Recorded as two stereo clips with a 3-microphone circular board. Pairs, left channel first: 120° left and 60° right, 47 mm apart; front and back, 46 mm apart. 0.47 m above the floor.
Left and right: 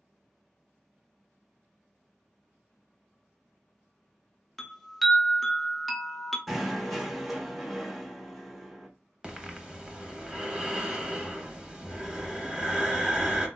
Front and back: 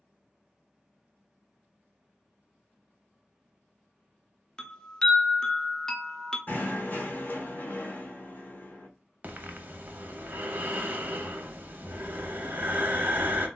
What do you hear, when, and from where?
4.6 s a chime: 35° left, 0.5 m
6.5 s knocking: 20° left, 0.6 m
9.2 s breathing: 130° right, 0.6 m